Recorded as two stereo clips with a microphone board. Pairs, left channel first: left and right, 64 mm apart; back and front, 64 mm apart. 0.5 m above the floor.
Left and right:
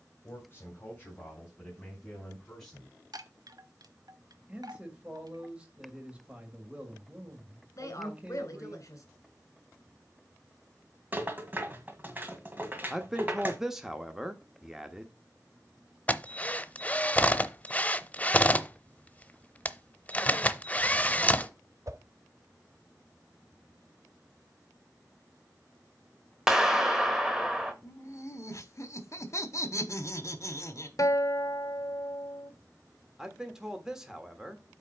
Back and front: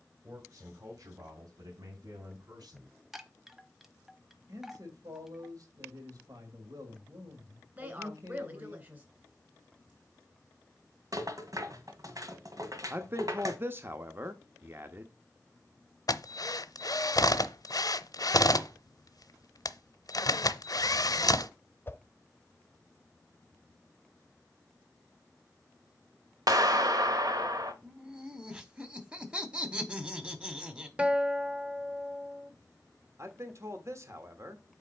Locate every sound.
0.2 s a man speaking: 45° left, 1.9 m; by 2.9 s 10° left, 4 m
3.1 s a chime: 85° right, 1.0 m
4.5 s a man speaking: 20° right, 2 m
7.8 s a woman speaking: 60° left, 2 m
11.1 s a rattle: 30° right, 1.7 m
12.9 s a man speaking: 10° right, 0.8 m
16.1 s a drill: 160° left, 0.6 m
21.9 s a whoosh: 125° right, 0.7 m
26.5 s a clap: 10° right, 1.2 m
27.8 s laughter: 70° left, 1.3 m
31.0 s a guitar: 70° left, 0.8 m
33.2 s a man speaking: 10° right, 1.5 m